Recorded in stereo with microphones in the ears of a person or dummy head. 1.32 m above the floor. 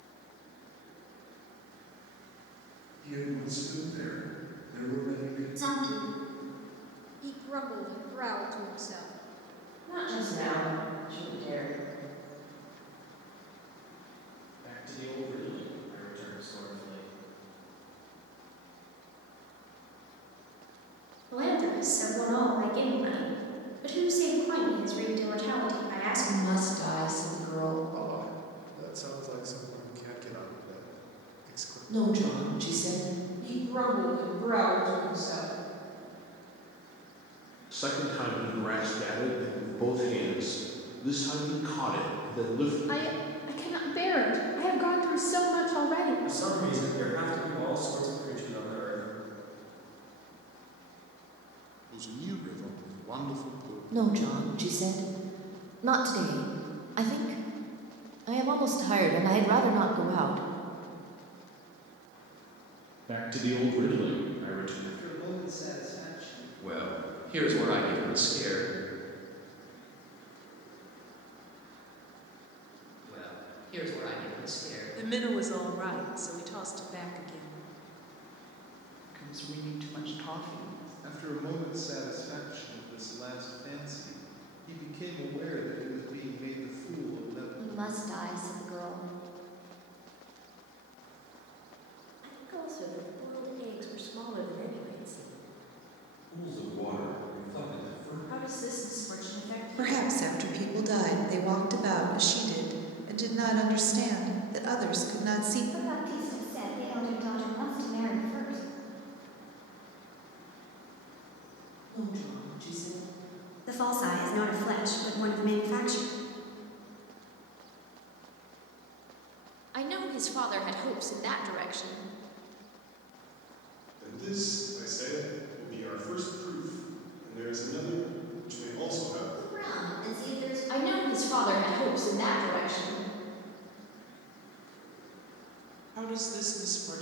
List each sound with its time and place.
3.0 s a man speaking: 60° right (ahead or behind), 2 m
5.6 s a woman speaking: 70° right (ahead or behind), 1.4 m
7.2 s a woman speaking: 15° right (ahead or behind), 0.6 m
9.9 s a woman speaking: 40° right (ahead or behind), 1.9 m
14.6 s a man speaking: 25° left (ahead or behind), 1.0 m
21.3 s a woman speaking: 70° right (ahead or behind), 1.6 m
26.2 s a woman speaking: 50° left (ahead or behind), 1.1 m
27.9 s a man speaking: 65° right (ahead or behind), 0.9 m
31.9 s a woman speaking: 85° right, 1.7 m
33.4 s a woman speaking: 25° right (ahead or behind), 1.2 m
37.7 s a man speaking: 5° left (ahead or behind), 0.6 m
42.9 s a woman speaking: 20° left (ahead or behind), 0.6 m
46.2 s a man speaking: 85° right, 2 m
51.9 s a man speaking: 20° right (ahead or behind), 0.6 m
53.9 s a woman speaking: 35° right (ahead or behind), 0.5 m
63.1 s a man speaking: 25° right (ahead or behind), 0.5 m
64.8 s a man speaking: 45° left (ahead or behind), 1.3 m
66.6 s a man speaking: 10° right (ahead or behind), 1.1 m
73.1 s a man speaking: centre (ahead or behind), 1.5 m
75.0 s a woman speaking: 5° right (ahead or behind), 0.6 m
79.0 s a woman speaking: 5° left (ahead or behind), 0.9 m
81.0 s a man speaking: 10° right (ahead or behind), 0.8 m
87.6 s a woman speaking: 5° right (ahead or behind), 0.5 m
92.2 s a woman speaking: 45° right (ahead or behind), 0.8 m
96.3 s a man speaking: 75° left (ahead or behind), 1.7 m
98.3 s a woman speaking: 75° left (ahead or behind), 0.6 m
99.8 s a woman speaking: 60° right (ahead or behind), 0.8 m
105.7 s a woman speaking: 5° right (ahead or behind), 1.3 m
111.9 s a woman speaking: 70° left (ahead or behind), 1.6 m
113.7 s a woman speaking: 75° left (ahead or behind), 0.8 m
119.7 s a woman speaking: 70° right (ahead or behind), 0.5 m
124.0 s a man speaking: 55° right (ahead or behind), 2 m
129.3 s a woman speaking: 80° right, 2.0 m
130.7 s a woman speaking: 15° left (ahead or behind), 0.7 m
135.9 s a woman speaking: 55° right (ahead or behind), 1.1 m